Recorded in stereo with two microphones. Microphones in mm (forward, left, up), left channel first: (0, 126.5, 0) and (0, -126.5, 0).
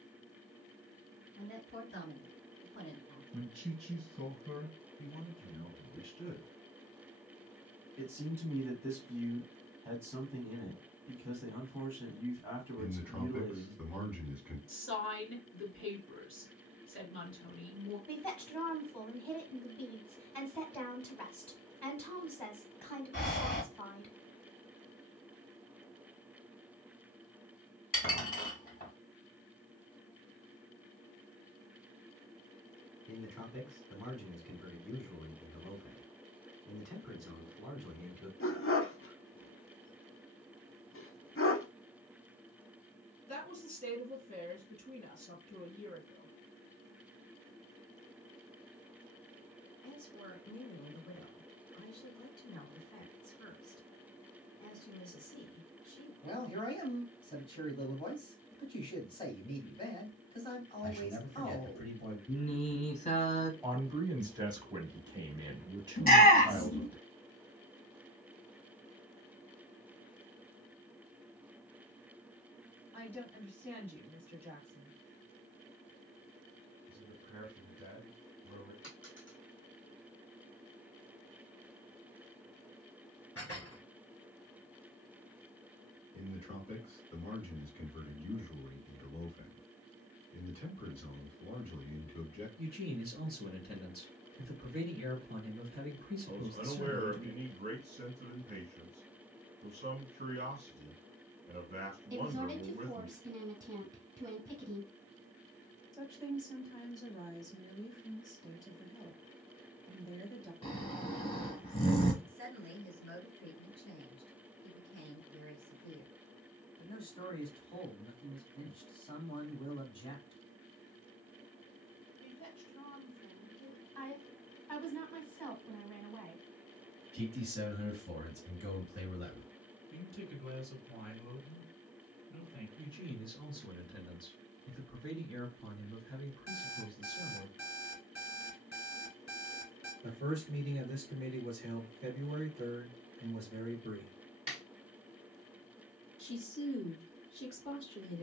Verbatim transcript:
And that poor Dominic, what an awful. When Chi-Chi saw her, he wanted to know who we stood. It seemed to me that this view had something in it, because the unfortunate youth afterwards in the tropics, the margin is con- Sign the papers, said Montoni. More- they fetched an armful and hid it in the beads, and sat down to rest. And Tom says, kind of dissatisfied. In the tropics, the margin is converted usually into lope. In the temperate zones, largely into... That was the state of affairs between us up to a year ago. As for naming the widow, I should like to know the facts first. As to Missus C, she... Well, here I am, said a cheery little voice. But you shouldn't say you need me bad, because I'm always... I shall never forget oh. the pretty boy... Nisa... On Brian's desk when he came in were two childhood... I don't understand you, Mister Jackson. Is it a prayer for the dead, Lily? In the tropics, the margin is converted usually into loafing. In the temperate zones, largely into object... Eugene is also in attendance, with the pervading air upon him of having presupposed... Unaware of any great sense of impatience, with some curiosity, and a vast they wonder... They resorted to force in an attempt to end picketing. Such things sometimes arise merely from the state of the health. And there the doctor... Suddenly, his mode of treatment changed. He became very severe. But no story is told, nothing is finished. Someone will object. They fetched an armful and hid it. I... I was not myself when I ran away. Keep these seven hundred florins and go and play roulette with me. Will you take a glass of wine, Loden? No, thank you. Eugene is also in attendance, with the pervading air upon him of having presupposed the ceremony. The first meeting of this committee was held February third and was very brief. She sued. She expostulated.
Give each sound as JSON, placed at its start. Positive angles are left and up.
{"t": 1.4, "sound": "a woman speaking", "side_deg": 50, "distance_m": 2.5}
{"t": 3.3, "sound": "a man speaking", "side_deg": 0, "distance_m": 1.7}
{"t": 5.0, "sound": "a man speaking", "side_deg": 30, "distance_m": 1.4}
{"t": 8.0, "sound": "a man speaking", "side_deg": -10, "distance_m": 1.6}
{"t": 12.8, "sound": "a man speaking", "side_deg": -5, "distance_m": 1.7}
{"t": 14.7, "sound": "a woman speaking", "side_deg": 55, "distance_m": 2.0}
{"t": 18.1, "sound": "a woman speaking", "side_deg": 5, "distance_m": 1.1}
{"t": 23.1, "sound": "breathing", "side_deg": 45, "distance_m": 2.0}
{"t": 27.9, "sound": "dishes clattering", "side_deg": 35, "distance_m": 2.5}
{"t": 33.1, "sound": "a man speaking", "side_deg": 0, "distance_m": 1.4}
{"t": 38.4, "sound": "a dog barking", "side_deg": 55, "distance_m": 0.5}
{"t": 43.3, "sound": "a woman speaking", "side_deg": 25, "distance_m": 2.0}
{"t": 49.8, "sound": "a woman speaking", "side_deg": 20, "distance_m": 2.0}
{"t": 56.2, "sound": "a man speaking", "side_deg": 20, "distance_m": 1.4}
{"t": 60.8, "sound": "a man speaking", "side_deg": 30, "distance_m": 2.5}
{"t": 62.3, "sound": "singing", "side_deg": 25, "distance_m": 0.7}
{"t": 63.6, "sound": "a man speaking", "side_deg": -15, "distance_m": 1.0}
{"t": 66.0, "sound": "a shout", "side_deg": 35, "distance_m": 1.1}
{"t": 72.9, "sound": "a woman speaking", "side_deg": -10, "distance_m": 1.6}
{"t": 76.9, "sound": "a man speaking", "side_deg": -20, "distance_m": 1.6}
{"t": 78.8, "sound": "a dropped coin", "side_deg": 50, "distance_m": 1.9}
{"t": 83.3, "sound": "dishes clattering", "side_deg": 65, "distance_m": 2.0}
{"t": 86.1, "sound": "a man speaking", "side_deg": 25, "distance_m": 2.0}
{"t": 92.6, "sound": "a man speaking", "side_deg": 40, "distance_m": 1.8}
{"t": 96.3, "sound": "a man speaking", "side_deg": -25, "distance_m": 1.8}
{"t": 102.1, "sound": "a woman speaking", "side_deg": -15, "distance_m": 1.3}
{"t": 105.9, "sound": "a woman speaking", "side_deg": 15, "distance_m": 1.3}
{"t": 110.6, "sound": "snoring", "side_deg": 20, "distance_m": 1.0}
{"t": 112.2, "sound": "a woman speaking", "side_deg": 45, "distance_m": 2.5}
{"t": 116.8, "sound": "a man speaking", "side_deg": 20, "distance_m": 1.1}
{"t": 122.2, "sound": "a woman speaking", "side_deg": 20, "distance_m": 2.0}
{"t": 124.0, "sound": "a woman speaking", "side_deg": 5, "distance_m": 1.2}
{"t": 127.1, "sound": "a man speaking", "side_deg": 30, "distance_m": 2.5}
{"t": 129.9, "sound": "a man speaking", "side_deg": 10, "distance_m": 2.0}
{"t": 132.8, "sound": "a man speaking", "side_deg": 20, "distance_m": 1.6}
{"t": 136.5, "sound": "an alarm clock", "side_deg": 60, "distance_m": 1.4}
{"t": 140.0, "sound": "a man speaking", "side_deg": 35, "distance_m": 2.0}
{"t": 144.5, "sound": "a snare drum", "side_deg": -25, "distance_m": 1.5}
{"t": 146.2, "sound": "a woman speaking", "side_deg": 25, "distance_m": 1.9}